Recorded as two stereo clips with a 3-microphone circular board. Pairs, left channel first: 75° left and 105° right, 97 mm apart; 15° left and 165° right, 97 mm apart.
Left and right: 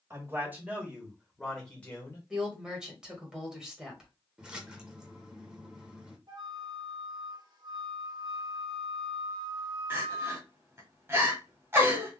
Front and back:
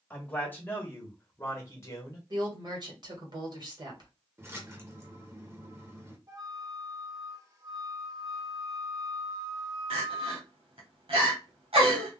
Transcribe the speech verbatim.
I'm glad to know you, Ronicky Doon. The old merchant took a bolder step.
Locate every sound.
0.1 s a man speaking: 55° right, 1.4 m; by 2.2 s 35° left, 1.1 m
2.3 s a woman speaking: 175° left, 1.4 m
4.4 s a splash: 175° right, 0.7 m
6.3 s a flute: 125° right, 0.7 m
9.9 s crying: 170° right, 1.0 m